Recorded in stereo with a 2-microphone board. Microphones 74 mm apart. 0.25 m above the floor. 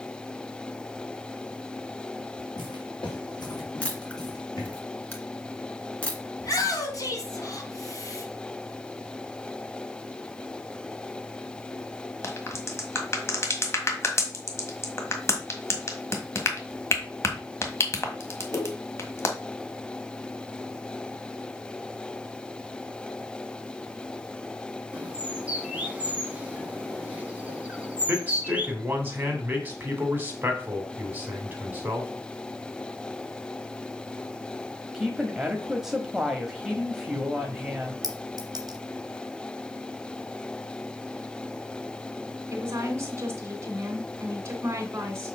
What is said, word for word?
Thick stick in one's hand makes people respectful, he was saying to himself. Keep an adequate supply of heating fuel on hand. It was I who suggested it to him, and he took my advice.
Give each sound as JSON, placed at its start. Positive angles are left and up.
{"t": 2.4, "sound": "footsteps", "side_deg": 80, "distance_m": 3.0}
{"t": 3.8, "sound": "a camera shutter", "side_deg": 20, "distance_m": 1.9}
{"t": 6.4, "sound": "a shout", "side_deg": 50, "distance_m": 2.0}
{"t": 12.2, "sound": "a crack", "side_deg": 40, "distance_m": 1.5}
{"t": 18.5, "sound": "a whoosh", "side_deg": 65, "distance_m": 5.0}
{"t": 24.9, "sound": "a bird", "side_deg": -15, "distance_m": 1.5}
{"t": 28.1, "sound": "a man speaking", "side_deg": -25, "distance_m": 2.0}
{"t": 34.9, "sound": "a woman speaking", "side_deg": -5, "distance_m": 1.0}
{"t": 38.0, "sound": "a clink", "side_deg": -55, "distance_m": 2.0}
{"t": 42.5, "sound": "a woman speaking", "side_deg": -35, "distance_m": 2.0}